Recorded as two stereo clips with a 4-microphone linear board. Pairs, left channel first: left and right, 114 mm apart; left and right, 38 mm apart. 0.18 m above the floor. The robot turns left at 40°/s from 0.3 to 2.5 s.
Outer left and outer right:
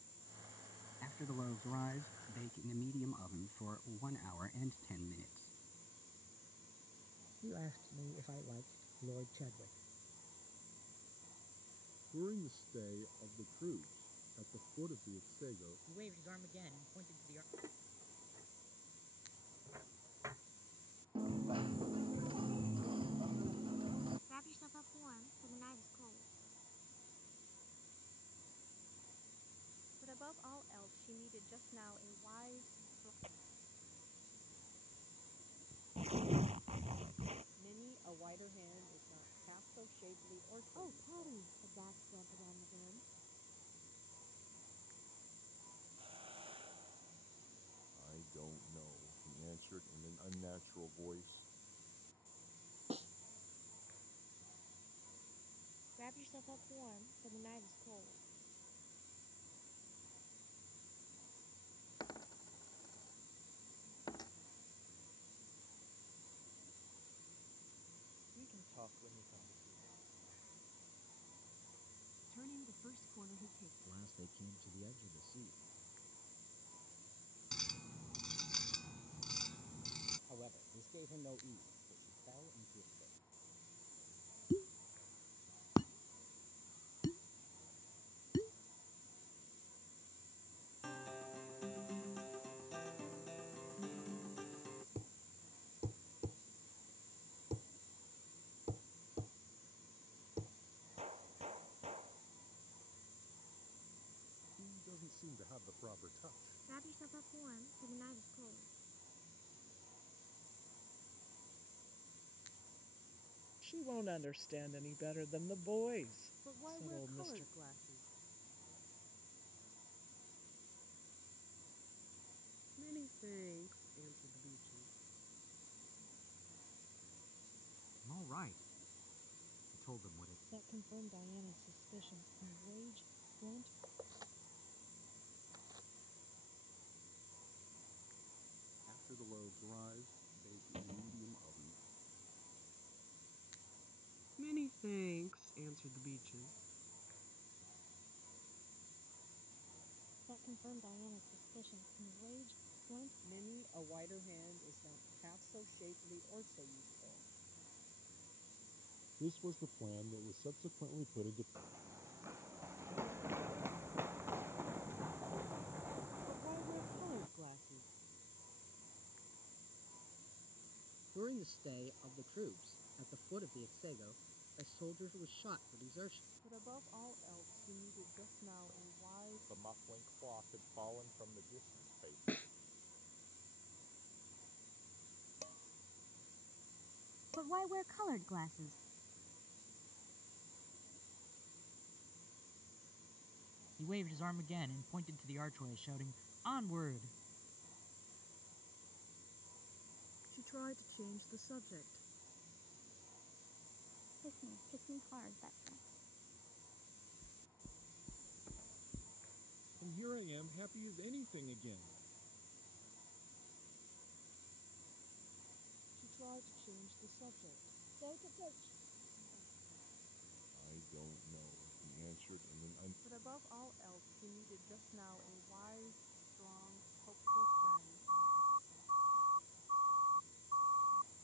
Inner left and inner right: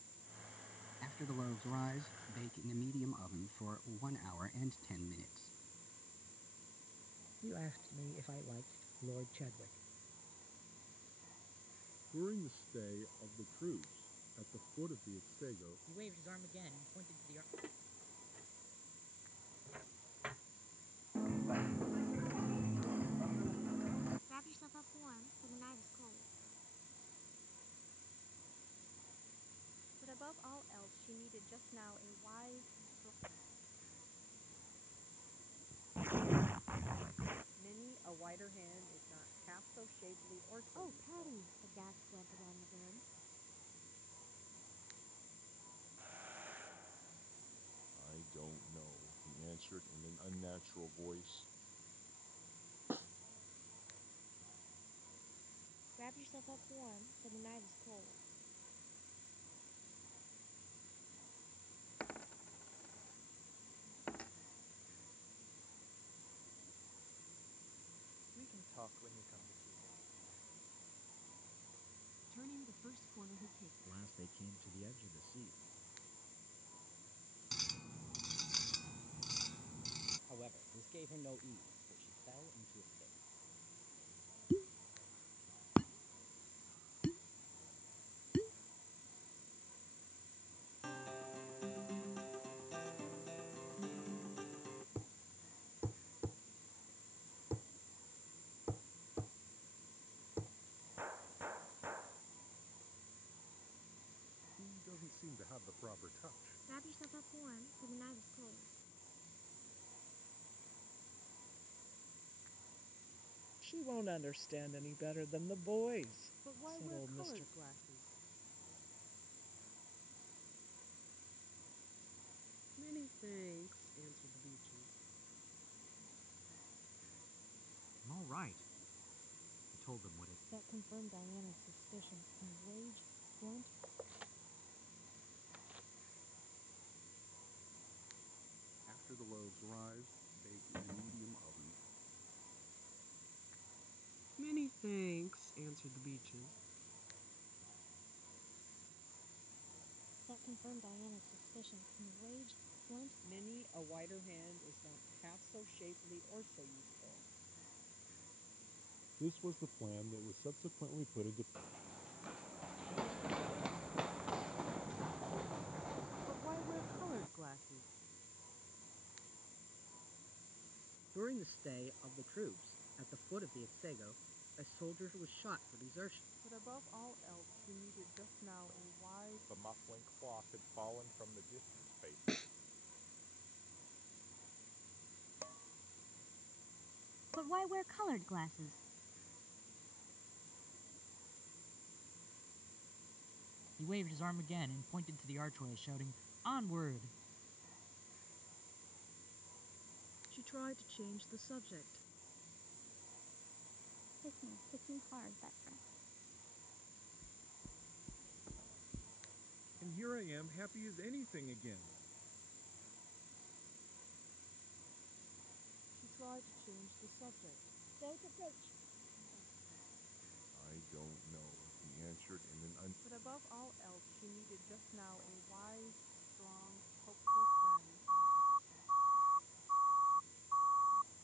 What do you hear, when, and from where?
1.0 s a man speaking: 20° left (ahead or behind)
7.4 s a man speaking: 35° right (ahead or behind)
12.1 s a man speaking: 40° right (ahead or behind)
15.9 s a man speaking: 10° right (ahead or behind)
17.5 s dishes clattering: 25° right (ahead or behind)
21.1 s a dropped coin: 50° right (ahead or behind)
24.3 s a woman speaking: 5° left (ahead or behind)
30.0 s a woman speaking: 10° right (ahead or behind)
33.2 s tearing paper: 70° right (ahead or behind)
37.6 s a woman speaking: 60° right (ahead or behind)
40.8 s a woman speaking: 40° right (ahead or behind)
46.0 s a hiss: 55° right (ahead or behind)
48.0 s a man speaking: 20° right (ahead or behind)
52.9 s a snare drum: 70° right (ahead or behind)
56.0 s a woman speaking: centre (ahead or behind)
62.0 s a dropped coin: 40° left (ahead or behind)
68.3 s a man speaking: 70° right (ahead or behind)
72.3 s a woman speaking: 10° left (ahead or behind)
73.8 s a man speaking: 45° right (ahead or behind)
77.5 s a clink: 5° left (ahead or behind)
80.3 s a man speaking: 35° right (ahead or behind)
84.5 s a pop: 35° left (ahead or behind)
90.8 s a guitar: centre (ahead or behind)
95.0 s a thud: 75° right (ahead or behind)
101.0 s a gunshot: 75° right (ahead or behind)
104.6 s a man speaking: 45° right (ahead or behind)
106.7 s a woman speaking: 20° right (ahead or behind)
113.6 s a woman speaking: 5° right (ahead or behind)
116.5 s a woman speaking: 5° right (ahead or behind)
122.8 s a woman speaking: 15° right (ahead or behind)
128.0 s a man speaking: 30° left (ahead or behind)
130.5 s a woman speaking: 75° right (ahead or behind)
133.8 s keys jangling: 35° right (ahead or behind)
138.9 s a man speaking: 40° right (ahead or behind)
140.7 s a cupboard door: 70° right (ahead or behind)
144.4 s a woman speaking: 5° right (ahead or behind)
150.3 s a woman speaking: 15° right (ahead or behind)
153.2 s a woman speaking: 30° right (ahead or behind)
159.2 s a man speaking: 50° right (ahead or behind)
161.6 s running footsteps: 25° right (ahead or behind); by 167.3 s 15° right (ahead or behind)
166.3 s a woman speaking: 85° right
171.2 s a man speaking: 50° right (ahead or behind)
176.4 s a woman speaking: 50° right (ahead or behind)
179.5 s a man speaking: 45° right (ahead or behind)
182.3 s a snare drum: 15° left (ahead or behind)
185.4 s dishes clattering: 80° right
187.4 s a woman speaking: 30° right (ahead or behind)
193.8 s a man speaking: 10° right (ahead or behind)
200.3 s a woman speaking: 25° left (ahead or behind)
204.2 s a woman speaking: 5° right (ahead or behind)
207.2 s footsteps: 10° right (ahead or behind); by 209.1 s 20° left (ahead or behind)
209.8 s a man speaking: 60° right (ahead or behind)
216.0 s a woman speaking: 70° right (ahead or behind)
218.0 s a woman speaking: 40° right (ahead or behind)
220.5 s a man speaking: 85° right
223.0 s a woman speaking: 25° right (ahead or behind)
227.3 s a siren: 60° right (ahead or behind); by 231.1 s 70° right (ahead or behind)